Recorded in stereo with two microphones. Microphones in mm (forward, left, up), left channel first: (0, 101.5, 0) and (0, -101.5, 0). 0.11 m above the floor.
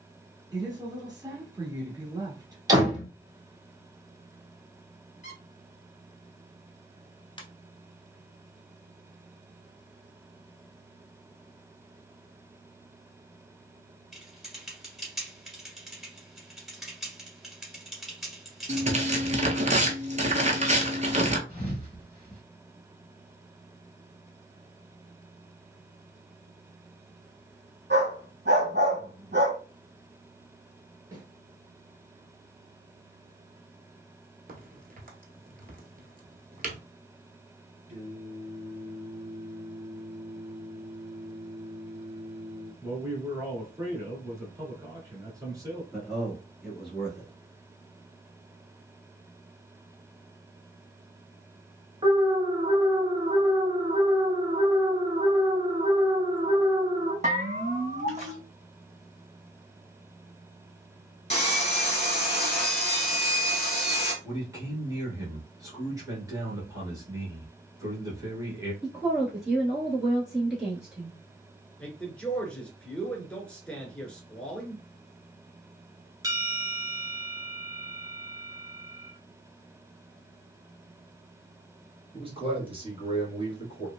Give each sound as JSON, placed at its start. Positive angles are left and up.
{"t": 0.5, "sound": "a woman speaking", "side_deg": -20, "distance_m": 1.1}
{"t": 2.7, "sound": "a door slam", "side_deg": -20, "distance_m": 1.7}
{"t": 5.2, "sound": "a squeak", "side_deg": 35, "distance_m": 1.3}
{"t": 7.4, "sound": "a ringtone", "side_deg": 25, "distance_m": 0.7}
{"t": 14.1, "sound": "typing on a keyboard", "side_deg": 0, "distance_m": 1.6}
{"t": 18.7, "sound": "tearing paper", "side_deg": -35, "distance_m": 0.7}
{"t": 21.5, "sound": "a thud", "side_deg": 30, "distance_m": 1.7}
{"t": 27.9, "sound": "a dog barking", "side_deg": -60, "distance_m": 1.3}
{"t": 31.1, "sound": "a snare drum", "side_deg": -15, "distance_m": 1.8}
{"t": 34.5, "sound": "a crack", "side_deg": -45, "distance_m": 0.9}
{"t": 37.9, "sound": "singing", "side_deg": -35, "distance_m": 1.8}
{"t": 42.8, "sound": "a man speaking", "side_deg": -15, "distance_m": 1.4}
{"t": 45.9, "sound": "a man speaking", "side_deg": 0, "distance_m": 1.4}
{"t": 52.0, "sound": "an alarm", "side_deg": -25, "distance_m": 0.8}
{"t": 57.2, "sound": "a bell", "side_deg": -35, "distance_m": 1.3}
{"t": 61.3, "sound": "sawing", "side_deg": 35, "distance_m": 1.3}
{"t": 64.2, "sound": "a man speaking", "side_deg": -15, "distance_m": 1.4}
{"t": 68.8, "sound": "a woman speaking", "side_deg": -5, "distance_m": 1.2}
{"t": 71.8, "sound": "a man speaking", "side_deg": 5, "distance_m": 1.2}
{"t": 76.2, "sound": "a bell", "side_deg": -15, "distance_m": 1.6}
{"t": 82.1, "sound": "a man speaking", "side_deg": -25, "distance_m": 1.5}